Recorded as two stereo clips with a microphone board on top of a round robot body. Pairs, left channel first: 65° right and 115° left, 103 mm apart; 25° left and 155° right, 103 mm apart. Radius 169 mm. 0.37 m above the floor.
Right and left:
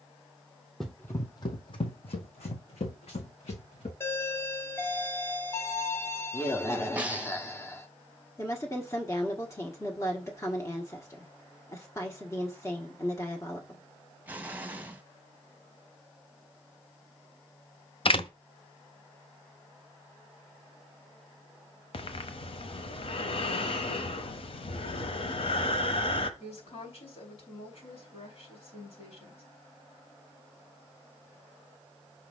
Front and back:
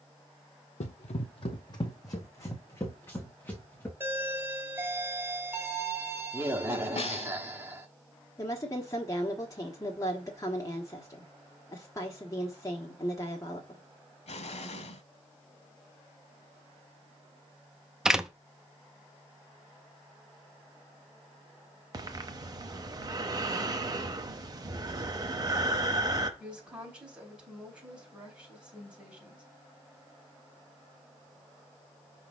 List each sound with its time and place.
0.8 s running footsteps: 20° left, 0.7 m; by 3.9 s 50° right, 2.5 m
4.0 s a doorbell: 110° right, 1.6 m
7.0 s a snare drum: 35° left, 1.4 m
8.4 s a woman speaking: 20° right, 1.7 m
14.3 s an explosion: 40° left, 1.2 m
18.1 s a door slam: 75° right, 0.9 m
21.9 s breathing: 105° right, 0.8 m
26.4 s a woman speaking: 75° right, 4.5 m